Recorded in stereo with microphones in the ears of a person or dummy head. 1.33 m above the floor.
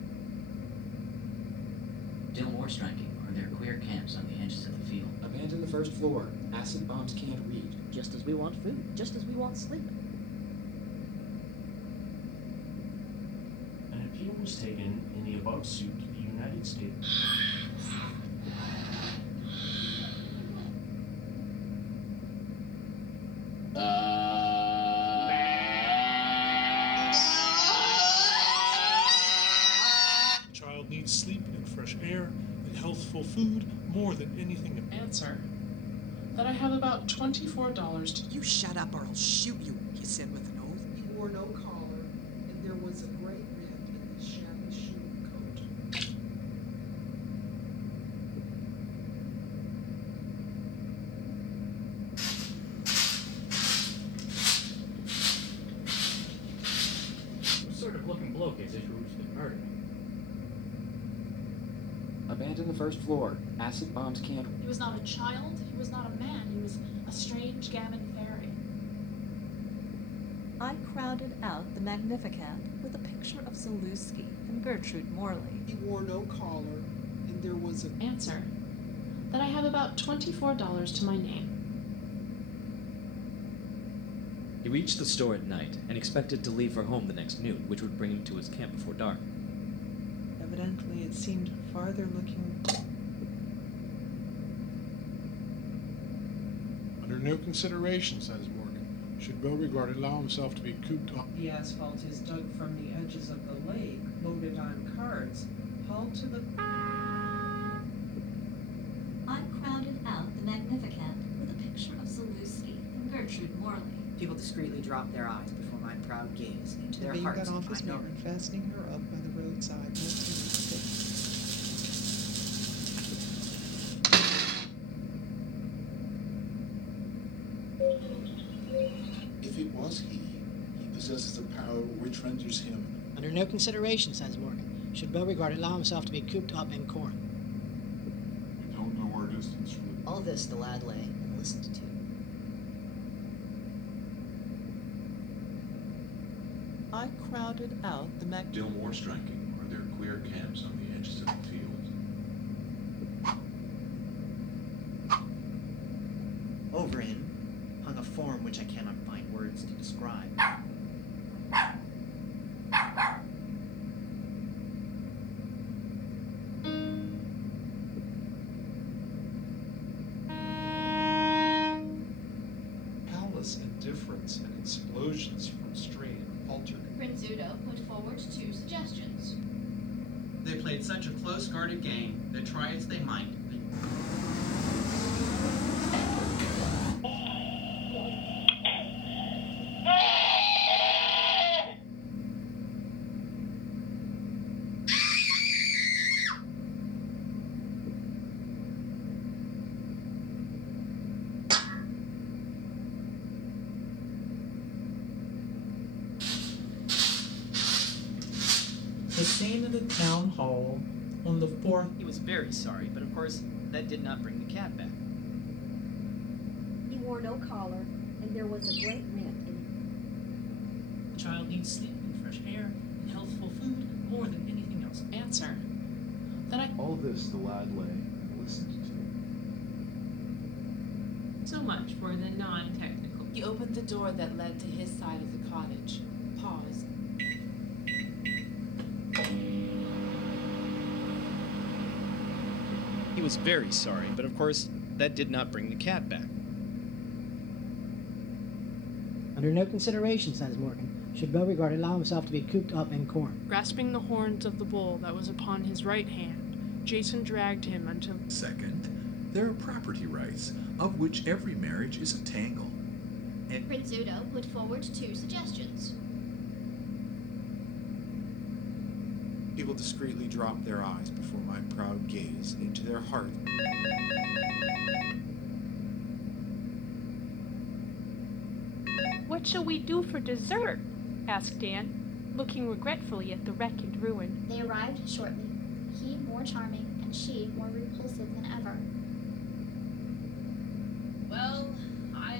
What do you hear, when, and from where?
2.3 s a man speaking: 90° left, 5.5 m
5.2 s a man speaking: 75° right (ahead or behind), 4 m
7.9 s a man speaking: 70° right (ahead or behind), 0.6 m
13.9 s a man speaking: 50° left (ahead or behind), 5 m
17.0 s breathing: 45° right (ahead or behind), 3.5 m
23.8 s a scream: 25° left (ahead or behind), 1.7 m
30.5 s a man speaking: 40° left (ahead or behind), 1.6 m
34.9 s a woman speaking: 85° left, 6 m
38.3 s a woman speaking: 80° right, 0.8 m
41.0 s a woman speaking: 65° right (ahead or behind), 3.5 m
45.9 s a splash: centre (ahead or behind), 1.2 m
52.2 s footsteps: 60° left (ahead or behind), 3 m; by 57.6 s 70° left (ahead or behind), 6.5 m
57.7 s a man speaking: 60° left (ahead or behind), 5.5 m
62.3 s a man speaking: 25° left (ahead or behind), 1.7 m
64.6 s a woman speaking: 85° left, 8 m
70.6 s a woman speaking: 15° left (ahead or behind), 1.2 m
75.7 s a woman speaking: 45° left (ahead or behind), 3 m
78.0 s a woman speaking: 85° left, 1.4 m
84.6 s a man speaking: 80° left, 0.9 m
90.4 s a woman speaking: 40° left (ahead or behind), 1.9 m
92.6 s a pop: 70° right (ahead or behind), 4.5 m
97.0 s a man speaking: 60° left (ahead or behind), 1.3 m
101.3 s a woman speaking: 65° left (ahead or behind), 6.5 m
106.6 s a trumpet: 65° right (ahead or behind), 0.6 m
109.3 s a woman speaking: 60° left (ahead or behind), 6.5 m
114.2 s a man speaking: 80° left, 3.5 m
117.0 s a woman speaking: 45° right (ahead or behind), 1.3 m
120.0 s frying: 80° right, 2.5 m
124.0 s a door slam: 60° right (ahead or behind), 1.6 m
127.8 s a bird: 55° left (ahead or behind), 1.8 m
129.4 s a man speaking: 65° left (ahead or behind), 6 m
133.2 s a man speaking: 40° left (ahead or behind), 0.9 m
138.6 s a man speaking: 65° left (ahead or behind), 9 m
140.1 s a man speaking: 30° left (ahead or behind), 3 m
146.9 s a woman speaking: 25° left (ahead or behind), 0.8 m
148.5 s a man speaking: 65° right (ahead or behind), 4 m
151.3 s a whoosh: 55° right (ahead or behind), 0.6 m
156.7 s a man speaking: 50° left (ahead or behind), 1.9 m
160.4 s a dog barking: 20° right (ahead or behind), 2.5 m
166.6 s a piano: 85° left, 5.5 m
170.3 s a violin: 15° right (ahead or behind), 1.1 m
173.1 s a man speaking: 80° left, 5.5 m
177.0 s a woman speaking: 45° right (ahead or behind), 3.5 m
180.4 s a woman speaking: 90° left, 8.5 m
183.7 s footsteps: 60° left (ahead or behind), 3.5 m; by 186.9 s 35° left (ahead or behind), 4 m
187.0 s a baby crying: 40° left (ahead or behind), 3 m
194.9 s a scream: 90° left, 9 m
201.5 s a clap: 30° right (ahead or behind), 1.4 m
206.2 s footsteps: 55° right (ahead or behind), 2.5 m; by 210.2 s 70° right (ahead or behind), 5 m
209.2 s a woman speaking: 80° left, 6 m
212.0 s a man speaking: 80° left, 1.3 m
216.9 s a woman speaking: 10° right (ahead or behind), 1.7 m
218.6 s a ringtone: 25° left (ahead or behind), 1.3 m
221.1 s a man speaking: 70° left (ahead or behind), 8 m
225.1 s a woman speaking: 65° left (ahead or behind), 2.5 m
226.8 s a man speaking: 30° right (ahead or behind), 1.5 m
231.5 s a woman speaking: 90° right, 3.5 m
233.3 s a woman speaking: 70° left (ahead or behind), 3.5 m
237.2 s a microwave: 60° right (ahead or behind), 1.4 m
243.2 s a man speaking: 50° left (ahead or behind), 0.7 m
249.4 s a man speaking: 15° left (ahead or behind), 0.6 m
253.5 s a woman speaking: 60° left (ahead or behind), 0.7 m
258.3 s a man speaking: 60° right (ahead or behind), 1.0 m
263.7 s a woman speaking: 70° right (ahead or behind), 2 m
269.6 s a man speaking: 55° left (ahead or behind), 1.8 m
273.5 s a phone ringing: 55° left (ahead or behind), 1.5 m
279.3 s a woman speaking: 10° left (ahead or behind), 0.6 m
284.5 s a woman speaking: 80° left, 4.5 m
291.3 s a woman speaking: 65° left (ahead or behind), 7 m